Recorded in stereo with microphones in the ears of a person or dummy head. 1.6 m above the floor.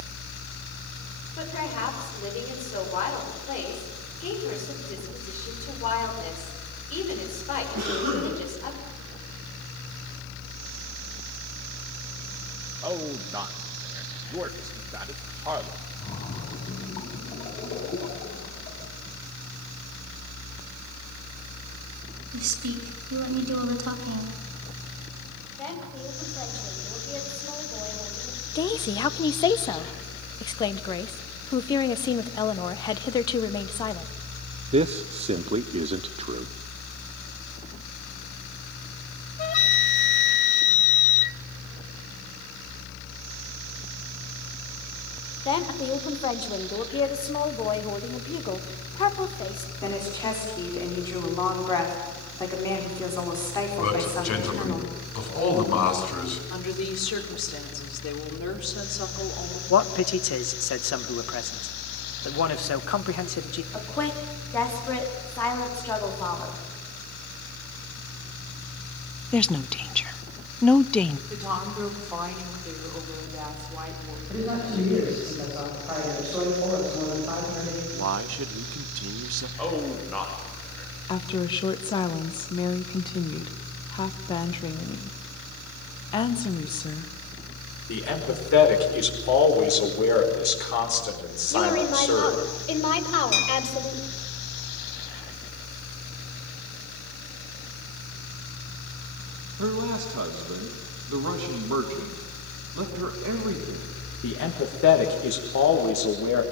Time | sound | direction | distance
1.4 | a woman speaking | 40° left (ahead or behind) | 7.5 m
7.7 | a cough | 50° right (ahead or behind) | 9.5 m
12.8 | a man speaking | 5° right (ahead or behind) | 1.0 m
16.0 | a splash | 40° left (ahead or behind) | 3.5 m
22.3 | a woman speaking | 85° right | 3.5 m
25.6 | a woman speaking | 5° left (ahead or behind) | 7.5 m
28.6 | a woman speaking | 20° left (ahead or behind) | 1.0 m
34.7 | a man speaking | 35° right (ahead or behind) | 0.6 m
39.4 | a flute | 40° left (ahead or behind) | 0.7 m
45.5 | a woman speaking | 25° left (ahead or behind) | 2 m
49.8 | a woman speaking | 15° left (ahead or behind) | 5 m
53.8 | a man speaking | 70° left (ahead or behind) | 8 m
56.5 | a woman speaking | 70° left (ahead or behind) | 4.5 m
59.7 | a man speaking | 80° left | 1.6 m
63.7 | a woman speaking | 10° left (ahead or behind) | 4 m
69.3 | a woman speaking | 10° left (ahead or behind) | 0.5 m
71.3 | a woman speaking | 10° right (ahead or behind) | 4.5 m
74.3 | a man speaking | 10° right (ahead or behind) | 10 m
77.9 | a man speaking | 75° right (ahead or behind) | 1.1 m
79.6 | a man speaking | centre (ahead or behind) | 3.5 m
81.1 | a woman speaking | 25° left (ahead or behind) | 1.1 m
87.9 | a man speaking | 60° left (ahead or behind) | 5 m
91.5 | a woman speaking | 50° left (ahead or behind) | 3.5 m
93.3 | a bell | 65° left (ahead or behind) | 2.5 m
99.6 | a man speaking | 80° right | 2.5 m
104.2 | a man speaking | 70° left (ahead or behind) | 2 m